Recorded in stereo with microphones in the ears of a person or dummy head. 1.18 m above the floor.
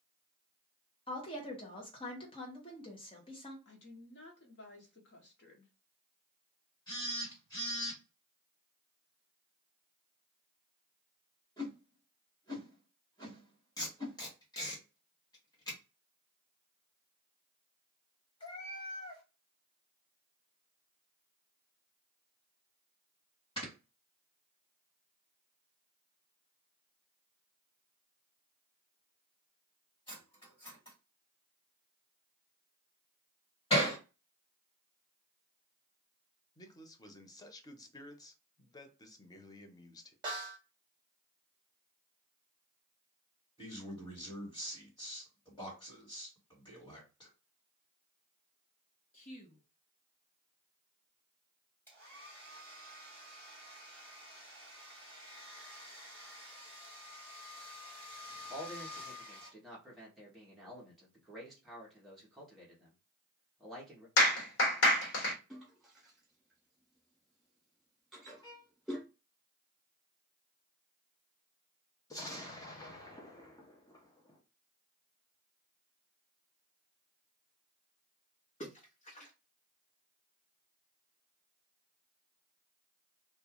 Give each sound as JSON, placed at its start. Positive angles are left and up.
{"t": 1.1, "sound": "a woman speaking", "side_deg": 30, "distance_m": 0.8}
{"t": 3.6, "sound": "a woman speaking", "side_deg": 55, "distance_m": 0.9}
{"t": 6.9, "sound": "a phone buzzing", "side_deg": 25, "distance_m": 1.5}
{"t": 11.6, "sound": "a whoosh", "side_deg": 20, "distance_m": 1.1}
{"t": 13.8, "sound": "tape being pulled", "side_deg": 25, "distance_m": 0.9}
{"t": 18.4, "sound": "a cat meowing", "side_deg": 25, "distance_m": 0.7}
{"t": 23.6, "sound": "snoring", "side_deg": 25, "distance_m": 1.8}
{"t": 30.1, "sound": "cutlery clinking", "side_deg": 25, "distance_m": 1.4}
{"t": 33.7, "sound": "hammering", "side_deg": 30, "distance_m": 1.7}
{"t": 36.5, "sound": "a man speaking", "side_deg": 20, "distance_m": 0.6}
{"t": 40.2, "sound": "a snare drum", "side_deg": -25, "distance_m": 0.9}
{"t": 43.6, "sound": "a man speaking", "side_deg": 25, "distance_m": 1.5}
{"t": 49.1, "sound": "a woman speaking", "side_deg": 40, "distance_m": 0.8}
{"t": 51.9, "sound": "a hair dryer", "side_deg": 15, "distance_m": 1.5}
{"t": 58.5, "sound": "a man speaking", "side_deg": 0, "distance_m": 0.8}
{"t": 64.2, "sound": "a clap", "side_deg": 80, "distance_m": 1.2}
{"t": 65.5, "sound": "a toilet flushing", "side_deg": 0, "distance_m": 0.7}
{"t": 68.4, "sound": "a violin", "side_deg": 20, "distance_m": 0.8}
{"t": 72.1, "sound": "an explosion", "side_deg": 20, "distance_m": 0.5}
{"t": 78.6, "sound": "a splash", "side_deg": 40, "distance_m": 1.0}